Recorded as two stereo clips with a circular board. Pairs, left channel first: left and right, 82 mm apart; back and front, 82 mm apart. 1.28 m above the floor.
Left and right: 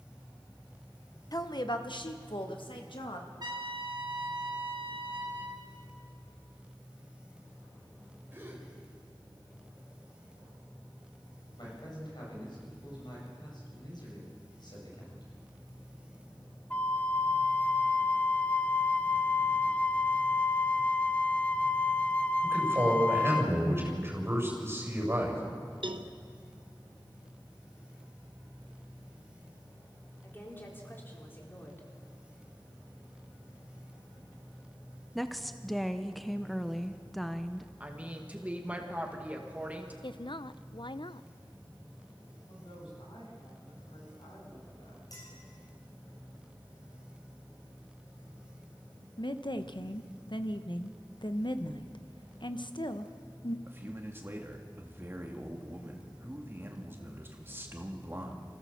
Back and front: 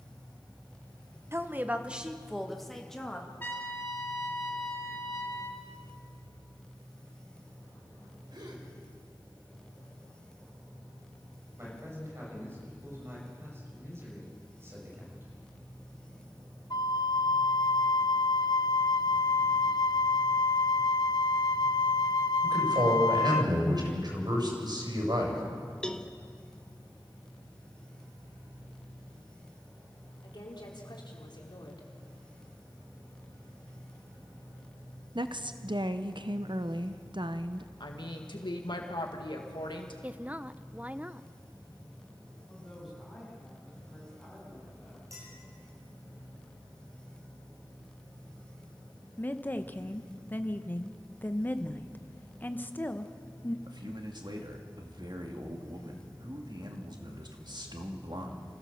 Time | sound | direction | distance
1.3 | a woman speaking | 55° left | 1.1 m
3.4 | a trumpet | 115° right | 2.0 m
8.3 | a gasp | 25° right | 3.5 m
11.6 | a man speaking | 60° left | 6.5 m
16.7 | a flute | 160° left | 0.8 m
22.4 | a man speaking | 25° right | 7 m
25.8 | a cowbell | 100° right | 0.9 m
30.2 | a woman speaking | 155° left | 3.5 m
35.1 | a woman speaking | straight ahead | 0.6 m
37.8 | a woman speaking | 160° right | 1.7 m
40.0 | a woman speaking | 70° left | 0.6 m
42.5 | a woman speaking | 90° left | 8 m
45.1 | a clink | 50° left | 8 m
49.2 | a woman speaking | 115° left | 1.0 m
53.7 | a man speaking | 25° right | 2 m